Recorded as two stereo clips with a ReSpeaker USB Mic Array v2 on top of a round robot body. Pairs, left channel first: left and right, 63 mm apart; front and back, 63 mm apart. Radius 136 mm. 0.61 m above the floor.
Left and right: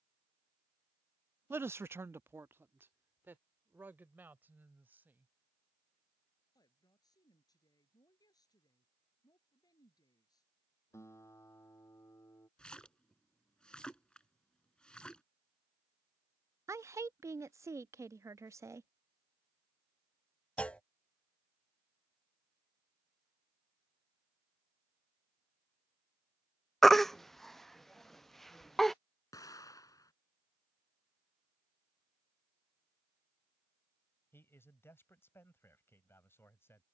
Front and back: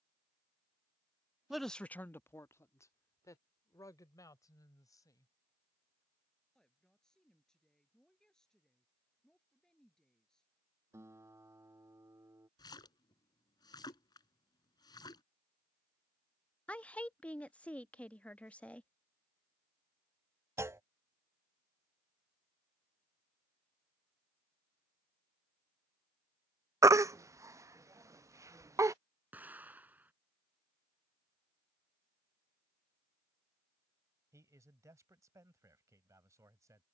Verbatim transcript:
Let us return to Portland, that rugged mountain in the sea. I have not seen him today, nor yesterday, nor for many days. I hate being at sea, Katie heard her say. He is a desperate spendthrift, Kate Vavasor had said.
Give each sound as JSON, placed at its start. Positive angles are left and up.
{"t": 1.5, "sound": "a man speaking", "azimuth_deg": -100}
{"t": 6.5, "sound": "a woman speaking", "azimuth_deg": 80}
{"t": 10.9, "sound": "a guitar", "azimuth_deg": 135}
{"t": 12.6, "sound": "a splash", "azimuth_deg": 10}
{"t": 16.7, "sound": "a woman speaking", "azimuth_deg": -65}
{"t": 20.6, "sound": "a clunk", "azimuth_deg": 155}
{"t": 26.8, "sound": "a baby crying", "azimuth_deg": 175}
{"t": 29.3, "sound": "an explosion", "azimuth_deg": 115}
{"t": 34.3, "sound": "a man speaking", "azimuth_deg": 140}